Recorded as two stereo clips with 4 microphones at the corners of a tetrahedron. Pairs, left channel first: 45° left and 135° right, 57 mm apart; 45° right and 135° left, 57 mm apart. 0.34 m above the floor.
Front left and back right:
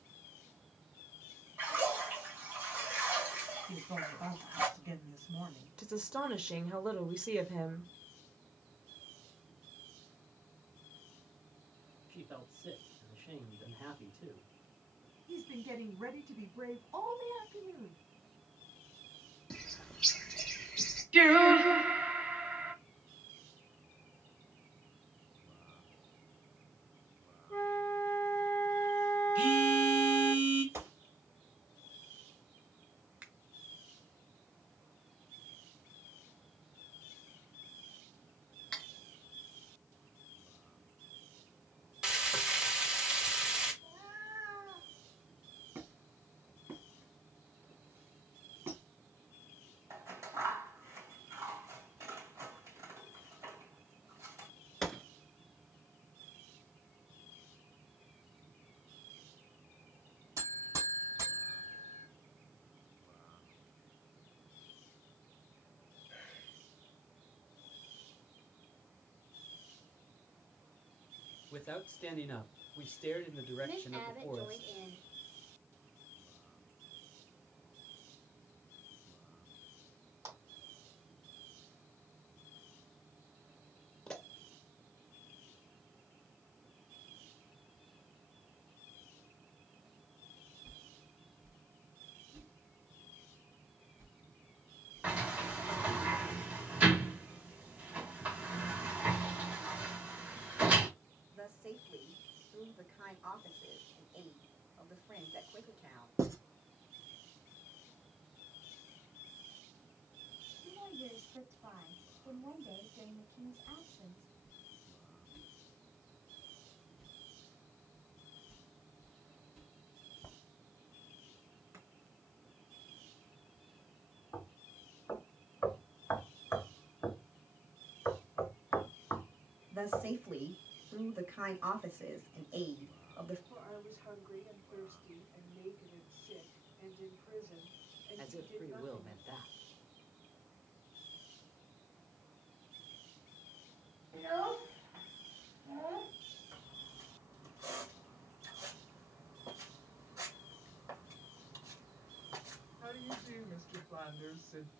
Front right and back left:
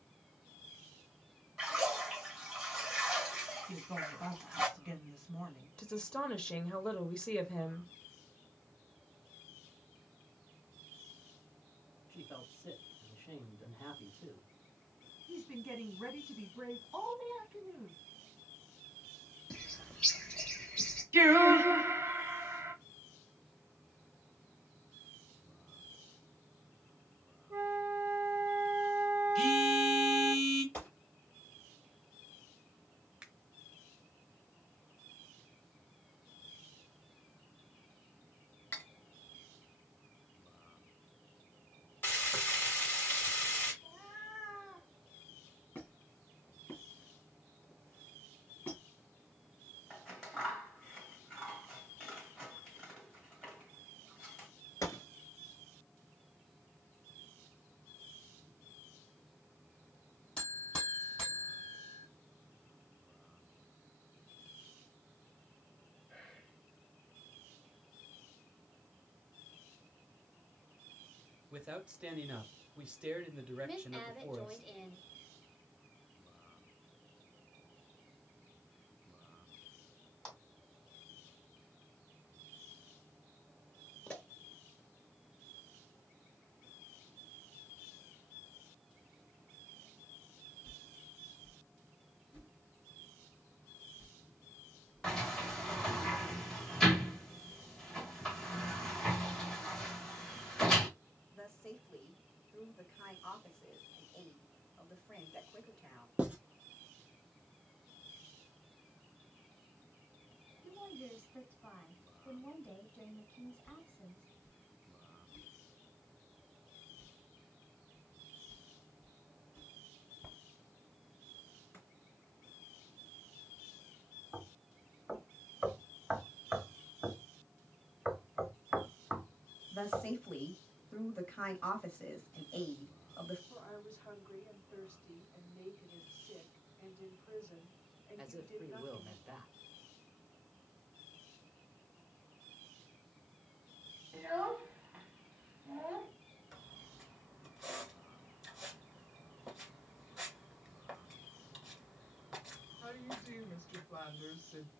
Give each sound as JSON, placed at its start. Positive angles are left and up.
{"t": 1.6, "sound": "a splash", "azimuth_deg": -145, "distance_m": 1.7}
{"t": 3.7, "sound": "a woman speaking", "azimuth_deg": -130, "distance_m": 2.5}
{"t": 5.8, "sound": "a woman speaking", "azimuth_deg": -95, "distance_m": 0.8}
{"t": 12.1, "sound": "a man speaking", "azimuth_deg": -90, "distance_m": 1.7}
{"t": 15.3, "sound": "a woman speaking", "azimuth_deg": -140, "distance_m": 2.5}
{"t": 19.5, "sound": "a bird", "azimuth_deg": -5, "distance_m": 1.1}
{"t": 21.1, "sound": "singing", "azimuth_deg": 165, "distance_m": 0.8}
{"t": 27.5, "sound": "a flute", "azimuth_deg": 95, "distance_m": 0.5}
{"t": 29.4, "sound": "a phone buzzing", "azimuth_deg": -135, "distance_m": 1.6}
{"t": 30.7, "sound": "a gunshot", "azimuth_deg": -110, "distance_m": 2.5}
{"t": 33.2, "sound": "a finger snap", "azimuth_deg": -165, "distance_m": 0.7}
{"t": 38.7, "sound": "cutlery clinking", "azimuth_deg": -25, "distance_m": 0.8}
{"t": 42.0, "sound": "frying", "azimuth_deg": -70, "distance_m": 1.7}
{"t": 43.8, "sound": "a cat meowing", "azimuth_deg": -135, "distance_m": 1.0}
{"t": 45.8, "sound": "a squeak", "azimuth_deg": -95, "distance_m": 2.5}
{"t": 49.9, "sound": "scissors", "azimuth_deg": -125, "distance_m": 3.0}
{"t": 54.8, "sound": "a gunshot", "azimuth_deg": -35, "distance_m": 1.0}
{"t": 60.4, "sound": "a buzzer", "azimuth_deg": -120, "distance_m": 3.0}
{"t": 66.1, "sound": "whispering", "azimuth_deg": 10, "distance_m": 1.4}
{"t": 71.5, "sound": "a man speaking", "azimuth_deg": 80, "distance_m": 1.0}
{"t": 73.6, "sound": "a woman speaking", "azimuth_deg": -140, "distance_m": 1.0}
{"t": 80.2, "sound": "a clap", "azimuth_deg": -120, "distance_m": 2.0}
{"t": 84.1, "sound": "a pop", "azimuth_deg": -10, "distance_m": 1.5}
{"t": 90.7, "sound": "a whoosh", "azimuth_deg": -115, "distance_m": 2.5}
{"t": 95.0, "sound": "a sliding door", "azimuth_deg": -115, "distance_m": 1.3}
{"t": 101.3, "sound": "a woman speaking", "azimuth_deg": -100, "distance_m": 1.5}
{"t": 106.2, "sound": "writing", "azimuth_deg": -155, "distance_m": 1.6}
{"t": 110.6, "sound": "a woman speaking", "azimuth_deg": -110, "distance_m": 3.0}
{"t": 113.7, "sound": "a whoosh", "azimuth_deg": -45, "distance_m": 1.5}
{"t": 120.2, "sound": "writing", "azimuth_deg": 55, "distance_m": 0.8}
{"t": 121.7, "sound": "chopping", "azimuth_deg": -100, "distance_m": 2.5}
{"t": 124.3, "sound": "knocking", "azimuth_deg": 55, "distance_m": 0.7}
{"t": 129.7, "sound": "a woman speaking", "azimuth_deg": -100, "distance_m": 1.4}
{"t": 133.5, "sound": "a woman speaking", "azimuth_deg": -105, "distance_m": 2.0}
{"t": 138.2, "sound": "a man speaking", "azimuth_deg": 180, "distance_m": 0.8}
{"t": 144.1, "sound": "a child speaking", "azimuth_deg": -165, "distance_m": 1.1}
{"t": 146.5, "sound": "a squeak", "azimuth_deg": -140, "distance_m": 1.6}
{"t": 152.8, "sound": "a woman speaking", "azimuth_deg": -95, "distance_m": 2.0}